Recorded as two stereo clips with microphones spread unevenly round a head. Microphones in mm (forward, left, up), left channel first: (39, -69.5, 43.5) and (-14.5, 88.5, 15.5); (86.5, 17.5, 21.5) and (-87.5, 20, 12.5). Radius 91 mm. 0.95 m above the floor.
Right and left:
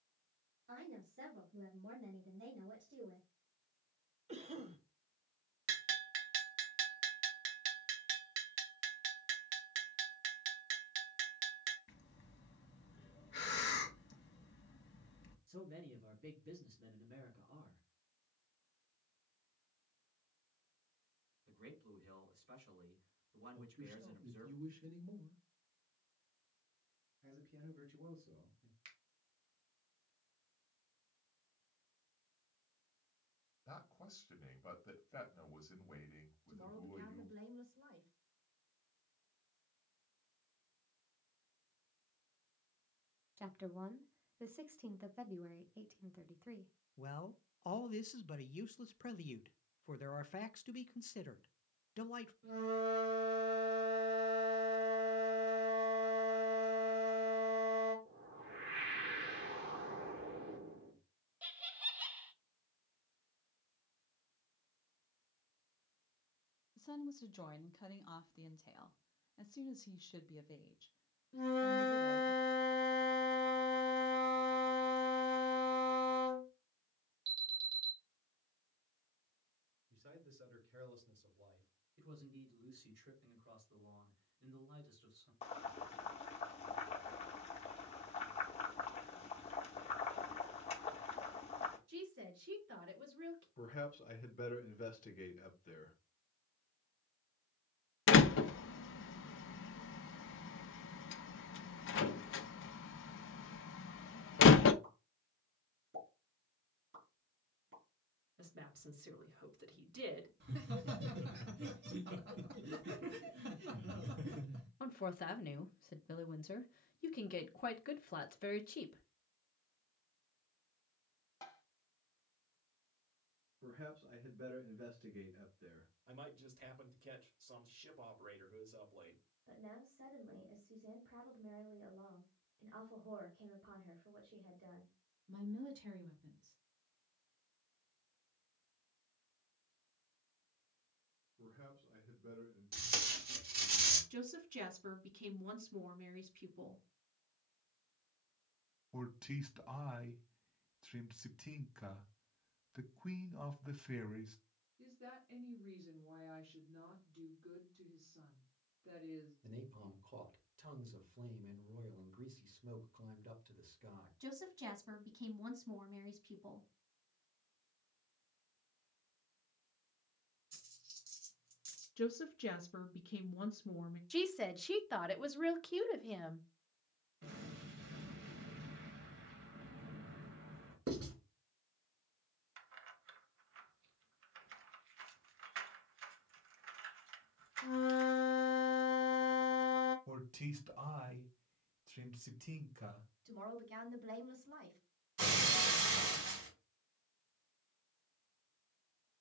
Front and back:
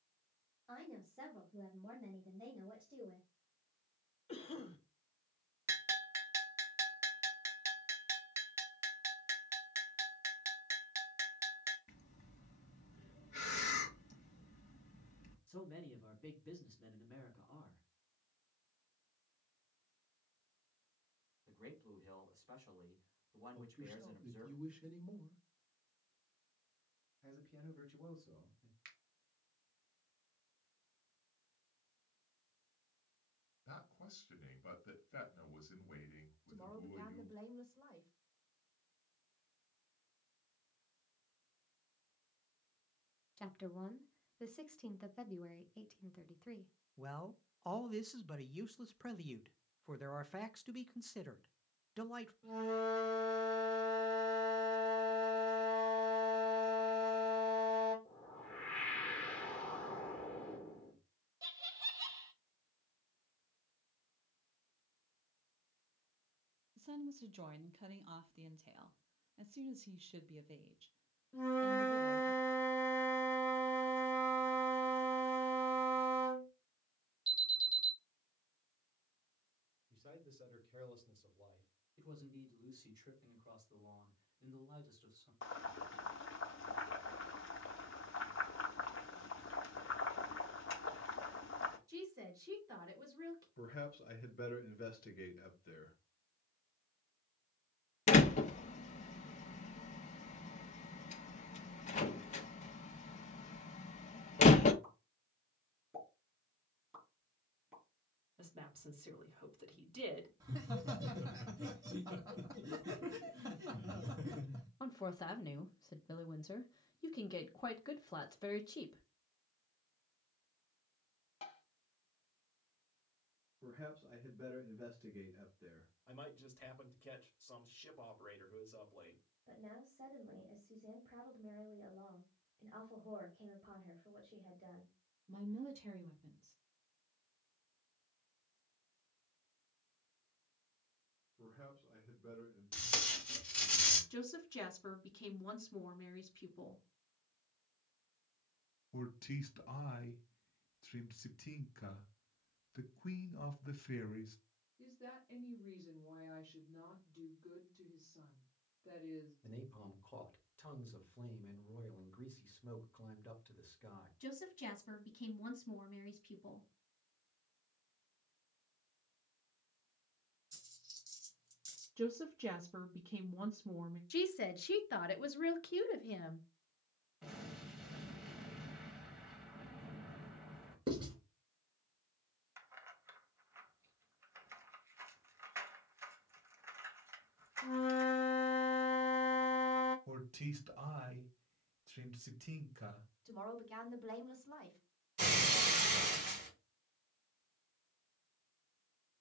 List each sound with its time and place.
0.7 s a woman speaking: 85° left, 2 m; by 3.3 s 125° left, 1.7 m
4.3 s a cough: 60° left, 1.4 m
5.7 s a bell: 105° left, 0.5 m
11.9 s breathing: 50° right, 1.2 m
15.5 s a man speaking: 80° left, 2.5 m
21.5 s a man speaking: 110° left, 3.5 m
23.5 s a man speaking: 95° left, 1.6 m
27.2 s a man speaking: 90° left, 2.5 m
28.9 s a finger snap: 155° left, 1.2 m
33.7 s a man speaking: straight ahead, 1.2 m
36.5 s a woman speaking: 100° left, 3.5 m
43.4 s a woman speaking: 85° left, 0.7 m
47.0 s a man speaking: 95° right, 0.5 m
52.4 s a flute: 85° left, 2 m
58.0 s a whoosh: 80° left, 1.5 m
61.4 s laughter: 150° left, 0.7 m
66.8 s a woman speaking: 140° right, 0.7 m
71.3 s a flute: 80° right, 1.1 m
77.3 s an alarm: 90° left, 2 m
79.9 s a man speaking: 115° left, 4 m
82.0 s a man speaking: 110° left, 3.5 m
85.4 s boiling: 20° right, 1.0 m
91.9 s a woman speaking: 110° left, 3 m
93.6 s a man speaking: 30° right, 1.4 m
98.1 s a door slam: 55° right, 0.6 m
104.8 s a pop: 95° left, 4 m
108.4 s a woman speaking: 120° left, 2 m
110.4 s laughter: 110° left, 1.5 m
114.8 s a woman speaking: 65° right, 0.7 m
121.4 s tapping: 25° right, 0.5 m
123.6 s a man speaking: 105° left, 2 m
126.1 s a man speaking: 80° left, 1.7 m
129.5 s a woman speaking: 120° left, 1.9 m
135.3 s a woman speaking: 125° left, 2.5 m
141.4 s a man speaking: 90° left, 3 m
142.7 s tape being pulled: 85° left, 1.7 m
144.1 s a woman speaking: 75° left, 1.9 m
148.9 s a man speaking: 30° left, 1.2 m
154.8 s a woman speaking: 110° left, 2 m
159.4 s a man speaking: 80° left, 1.7 m
164.2 s a woman speaking: 50° left, 1.4 m
170.5 s a dropped coin: 110° left, 3.5 m
172.0 s a woman speaking: 110° right, 0.6 m
174.1 s a woman speaking: 25° left, 0.8 m
177.2 s an explosion: 90° left, 1.0 m
180.9 s writing: 115° left, 2 m
182.6 s keys jangling: 100° left, 0.6 m
187.6 s a flute: 60° right, 0.5 m
190.1 s a man speaking: 135° left, 1.6 m
193.2 s a woman speaking: 90° left, 3 m
195.2 s breaking glass: 130° left, 2 m